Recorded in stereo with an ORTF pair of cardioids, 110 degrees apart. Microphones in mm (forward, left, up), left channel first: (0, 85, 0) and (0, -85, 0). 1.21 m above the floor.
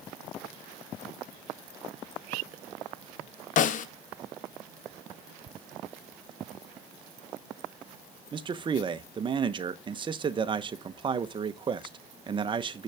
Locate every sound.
3.6 s a snare drum: 55° left, 0.7 m
8.3 s a man speaking: 30° right, 0.9 m